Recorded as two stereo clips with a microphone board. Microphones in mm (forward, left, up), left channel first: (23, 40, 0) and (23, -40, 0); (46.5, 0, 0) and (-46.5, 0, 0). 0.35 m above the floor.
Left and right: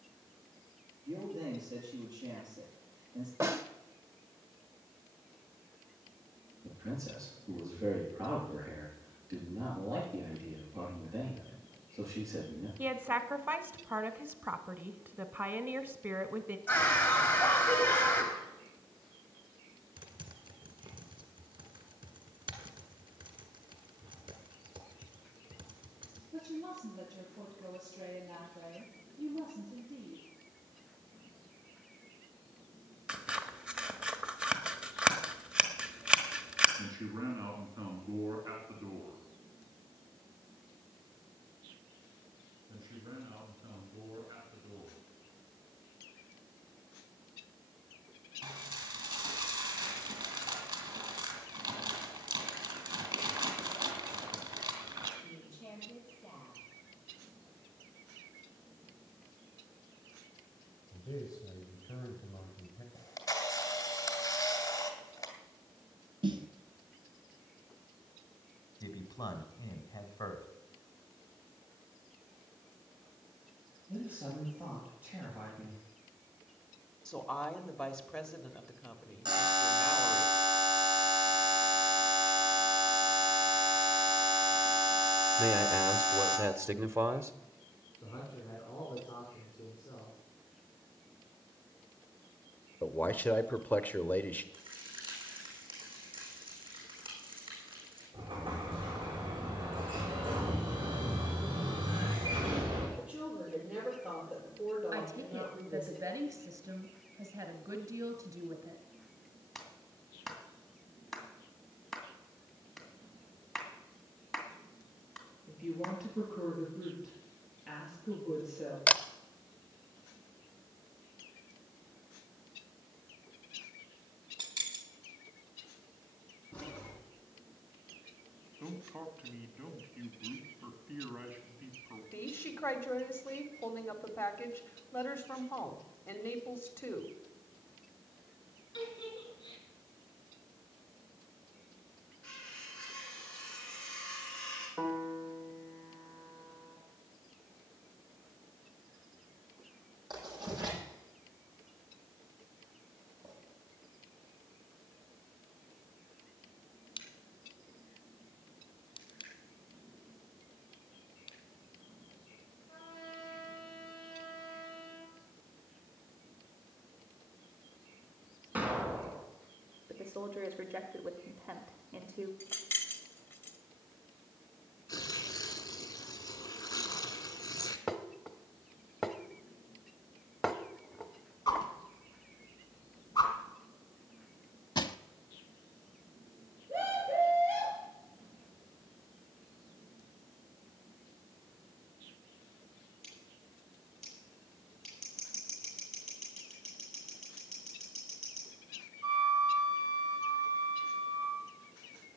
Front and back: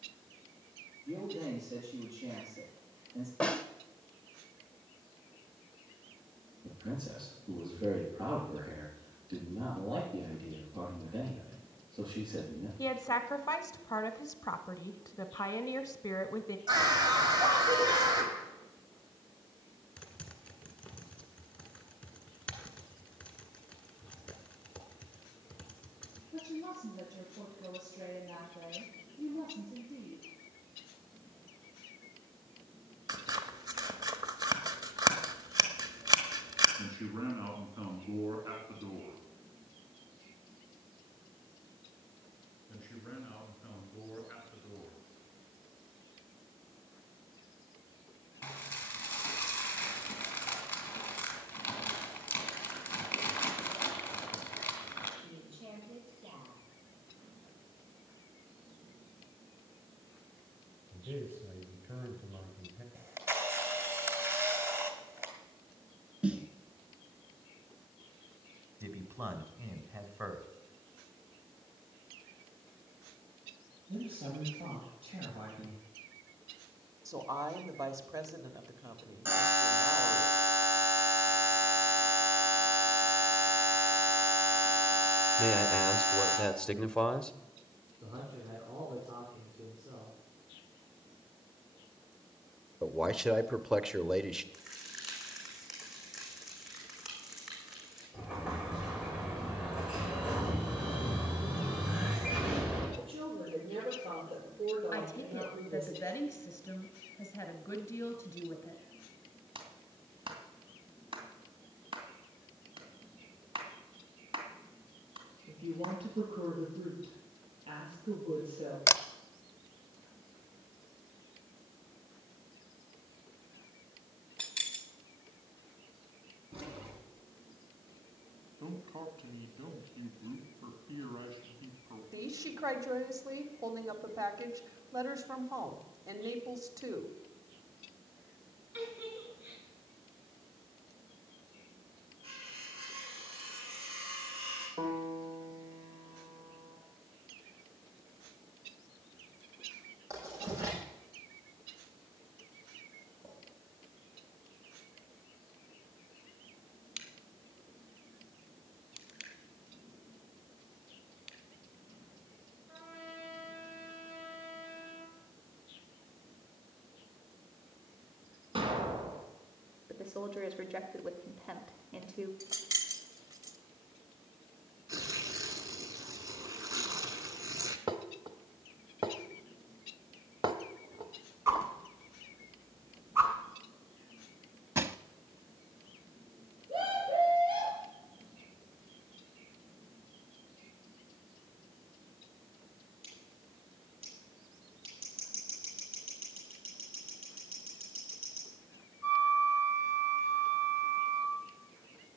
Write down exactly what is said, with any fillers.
E eu ganho esse artigo de ciência. The princess, who was very proud of her hair, did not like the idea of parting with any of it, so she said no. He had sacrificed part of his property to the pioneer spirit within. But you mustn't let your foot go astray in that way. You mustn't indeed. And she ran out and found Gore at the door. And she ran out and found Gore at the door. The enchanted staff. This I return to my companion. Dippy plunged in head first. Then a sudden thought terrified me. So I am the vice president of the company, Mister Mallory. May I ask what that signifies? The hunter had all the talking to himself. But why should I perplex your ladyship? I take it that the betting system has had a good deal to do with it. If you want to procure the fruit, ask the wood itself. Don't talk to me, don't, you brute, for fear I should be per- These, she cried joyously, holding up the package. Letters from home, and Naples too. The soldier is rejected with contempt into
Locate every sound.
1.1 s a man speaking: 125° right, 8.5 m
3.4 s a snare drum: 70° right, 1.2 m
6.6 s a man speaking: 140° right, 8 m
12.8 s a woman speaking: 40° right, 1.2 m
16.7 s a scream: 150° left, 2 m
20.0 s typing on a keyboard: 80° right, 1.8 m
26.3 s a woman speaking: 125° right, 8.5 m
33.1 s scissors: 165° right, 1.2 m
36.8 s a man speaking: 125° right, 3.5 m
42.7 s a man speaking: 80° right, 4 m
48.4 s dishes clattering: 70° right, 2.5 m
55.2 s a woman speaking: 170° left, 9 m
60.9 s a man speaking: 120° left, 1.9 m
63.0 s a camera shutter: 120° left, 2 m
66.2 s a snare drum: 100° right, 1.4 m
68.8 s a man speaking: 120° left, 2 m
73.9 s a man speaking: 165° right, 8 m
77.0 s a woman speaking: 165° left, 1.7 m
79.2 s a buzzer: 115° right, 2.5 m
85.4 s a man speaking: 75° right, 0.9 m
88.0 s a man speaking: 140° left, 4 m
92.8 s a man speaking: 105° left, 0.8 m
94.5 s a crack: 95° right, 6 m
98.1 s an explosion: 100° right, 6.5 m
103.0 s a woman speaking: 170° right, 8 m
104.9 s a woman speaking: 55° right, 2.5 m
109.5 s a clap: 175° left, 2.5 m
115.5 s a woman speaking: 175° right, 7 m
118.9 s a camera shutter: 30° left, 0.6 m
124.4 s keys jangling: 80° right, 1.5 m
126.5 s keys jangling: 160° left, 9.5 m
128.6 s a man speaking: 160° right, 2 m
132.1 s a woman speaking: 145° left, 2.0 m
138.7 s a giggle: 115° left, 5.5 m
142.2 s cutlery clinking: 170° left, 8.5 m
144.8 s a piano: 165° right, 3 m
150.1 s writing: 120° right, 9 m
153.2 s a clink: 115° right, 8 m
157.0 s a crack: 100° left, 1.5 m
162.7 s a trumpet: 110° left, 6.5 m
168.6 s an explosion: 160° right, 2.5 m
169.9 s a woman speaking: 110° right, 1.2 m
172.4 s keys jangling: 145° left, 1.2 m
174.9 s tearing paper: 130° left, 1.1 m
177.9 s dishes clattering: 175° left, 1.1 m
181.5 s a whoosh: 120° left, 2.5 m
184.8 s crushing: 115° left, 0.6 m
186.7 s a scream: 150° right, 7 m
193.0 s scissors: 170° left, 9 m
199.0 s a flute: 120° right, 6.5 m